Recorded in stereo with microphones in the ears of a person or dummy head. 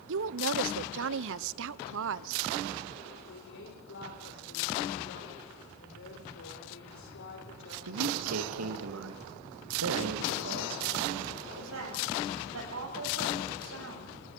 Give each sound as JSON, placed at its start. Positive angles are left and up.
{"t": 0.1, "sound": "a woman speaking", "side_deg": -75, "distance_m": 1.0}
{"t": 3.3, "sound": "a woman speaking", "side_deg": 70, "distance_m": 6.0}
{"t": 7.9, "sound": "a man speaking", "side_deg": -80, "distance_m": 2.5}
{"t": 11.5, "sound": "a woman speaking", "side_deg": -70, "distance_m": 8.5}